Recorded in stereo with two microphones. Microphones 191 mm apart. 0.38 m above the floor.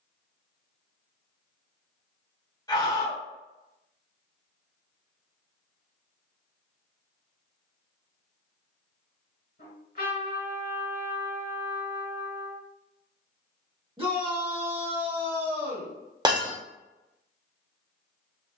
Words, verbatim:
Gol!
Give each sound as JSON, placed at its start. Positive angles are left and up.
{"t": 2.7, "sound": "a scream", "side_deg": 20, "distance_m": 1.0}
{"t": 9.6, "sound": "a trumpet", "side_deg": 55, "distance_m": 1.8}
{"t": 14.0, "sound": "a shout", "side_deg": -25, "distance_m": 1.0}
{"t": 16.2, "sound": "breaking glass", "side_deg": -20, "distance_m": 0.5}